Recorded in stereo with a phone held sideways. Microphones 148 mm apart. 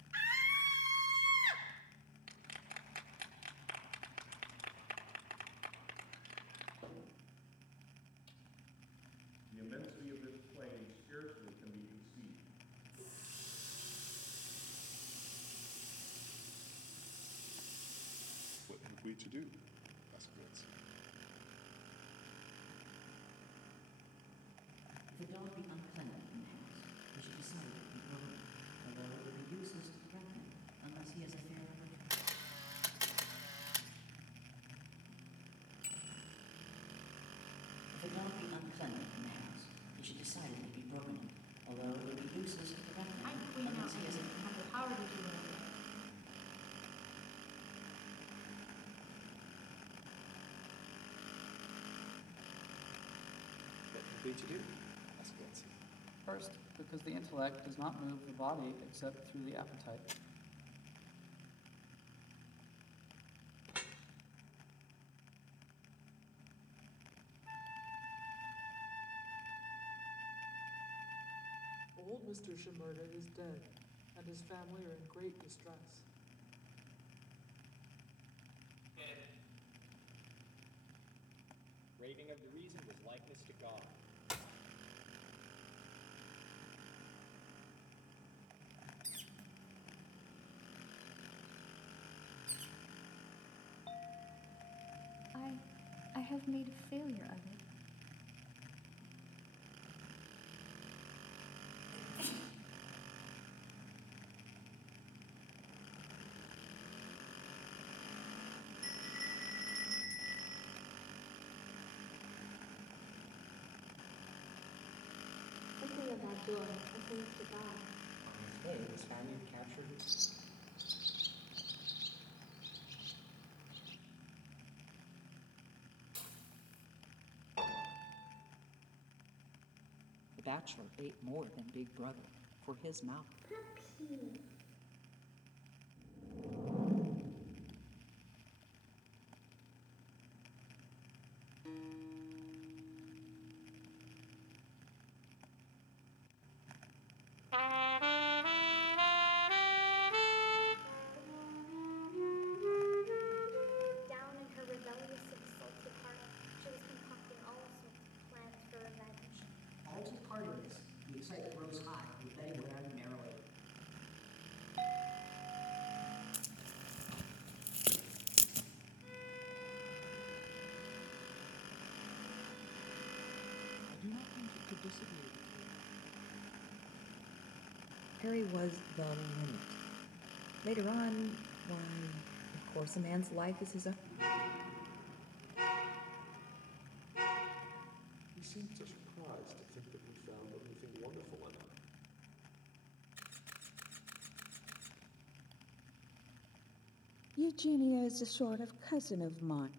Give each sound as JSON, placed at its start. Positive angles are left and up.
{"t": 0.1, "sound": "a scream", "side_deg": -15, "distance_m": 1.8}
{"t": 2.3, "sound": "a clap", "side_deg": -75, "distance_m": 2.0}
{"t": 6.8, "sound": "a cupboard door", "side_deg": -40, "distance_m": 3.5}
{"t": 9.5, "sound": "a man speaking", "side_deg": -10, "distance_m": 6.5}
{"t": 12.9, "sound": "a running tap", "side_deg": -65, "distance_m": 8.5}
{"t": 18.7, "sound": "a man speaking", "side_deg": -60, "distance_m": 1.5}
{"t": 25.1, "sound": "a man speaking", "side_deg": -65, "distance_m": 5.5}
{"t": 32.1, "sound": "a camera shutter", "side_deg": -25, "distance_m": 1.4}
{"t": 35.8, "sound": "a bicycle bell", "side_deg": -90, "distance_m": 6.0}
{"t": 37.9, "sound": "a man speaking", "side_deg": -60, "distance_m": 6.5}
{"t": 43.2, "sound": "a woman speaking", "side_deg": -10, "distance_m": 4.5}
{"t": 53.9, "sound": "a man speaking", "side_deg": -55, "distance_m": 3.0}
{"t": 56.3, "sound": "a man speaking", "side_deg": 25, "distance_m": 1.7}
{"t": 60.1, "sound": "crumpling", "side_deg": 50, "distance_m": 0.6}
{"t": 63.7, "sound": "dripping", "side_deg": -10, "distance_m": 1.3}
{"t": 67.5, "sound": "a flute", "side_deg": 10, "distance_m": 0.8}
{"t": 72.0, "sound": "a woman speaking", "side_deg": -20, "distance_m": 2.0}
{"t": 79.0, "sound": "a man speaking", "side_deg": -45, "distance_m": 8.0}
{"t": 82.0, "sound": "a man speaking", "side_deg": -60, "distance_m": 1.9}
{"t": 84.3, "sound": "a clap", "side_deg": -5, "distance_m": 1.4}
{"t": 89.0, "sound": "a bird", "side_deg": -55, "distance_m": 0.7}
{"t": 93.9, "sound": "a clink", "side_deg": 40, "distance_m": 0.7}
{"t": 95.3, "sound": "a woman speaking", "side_deg": 10, "distance_m": 1.4}
{"t": 101.9, "sound": "a sneeze", "side_deg": -15, "distance_m": 5.0}
{"t": 108.8, "sound": "a bell", "side_deg": -75, "distance_m": 4.0}
{"t": 115.7, "sound": "a woman speaking", "side_deg": -30, "distance_m": 4.0}
{"t": 118.3, "sound": "a man speaking", "side_deg": -50, "distance_m": 4.0}
{"t": 120.0, "sound": "a bird", "side_deg": 25, "distance_m": 1.0}
{"t": 126.2, "sound": "dishes clattering", "side_deg": -40, "distance_m": 3.0}
{"t": 127.6, "sound": "a piano", "side_deg": -65, "distance_m": 4.0}
{"t": 130.4, "sound": "a woman speaking", "side_deg": -45, "distance_m": 0.9}
{"t": 133.3, "sound": "a child speaking", "side_deg": 0, "distance_m": 3.5}
{"t": 136.0, "sound": "a whoosh", "side_deg": -40, "distance_m": 1.1}
{"t": 141.7, "sound": "a guitar", "side_deg": 5, "distance_m": 1.8}
{"t": 147.5, "sound": "a trumpet", "side_deg": -40, "distance_m": 0.6}
{"t": 150.8, "sound": "a flute", "side_deg": -50, "distance_m": 2.5}
{"t": 154.1, "sound": "a woman speaking", "side_deg": -15, "distance_m": 3.0}
{"t": 159.9, "sound": "a man speaking", "side_deg": -15, "distance_m": 8.5}
{"t": 164.8, "sound": "a clink", "side_deg": -55, "distance_m": 0.5}
{"t": 166.3, "sound": "tearing paper", "side_deg": -40, "distance_m": 0.9}
{"t": 169.0, "sound": "a violin", "side_deg": 5, "distance_m": 2.0}
{"t": 173.9, "sound": "a woman speaking", "side_deg": 35, "distance_m": 1.1}
{"t": 178.2, "sound": "a woman speaking", "side_deg": 80, "distance_m": 0.6}
{"t": 184.0, "sound": "a car horn", "side_deg": -80, "distance_m": 6.0}
{"t": 188.3, "sound": "a man speaking", "side_deg": -50, "distance_m": 3.5}
{"t": 193.2, "sound": "a camera shutter", "side_deg": -15, "distance_m": 1.2}
{"t": 197.4, "sound": "a woman speaking", "side_deg": 25, "distance_m": 0.5}